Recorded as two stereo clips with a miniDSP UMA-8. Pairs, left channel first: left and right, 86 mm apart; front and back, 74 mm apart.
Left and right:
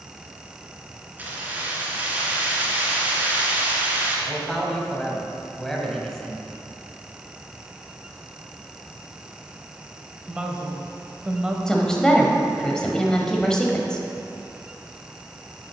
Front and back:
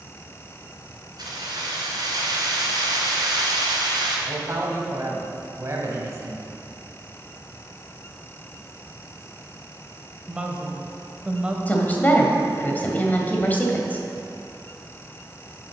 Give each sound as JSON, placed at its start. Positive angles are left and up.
{"t": 1.2, "sound": "keys jangling", "azimuth_deg": -160, "distance_m": 2.0}
{"t": 4.3, "sound": "a man speaking", "azimuth_deg": 170, "distance_m": 1.4}
{"t": 10.3, "sound": "a woman speaking", "azimuth_deg": -145, "distance_m": 0.9}
{"t": 11.7, "sound": "a woman speaking", "azimuth_deg": 20, "distance_m": 1.2}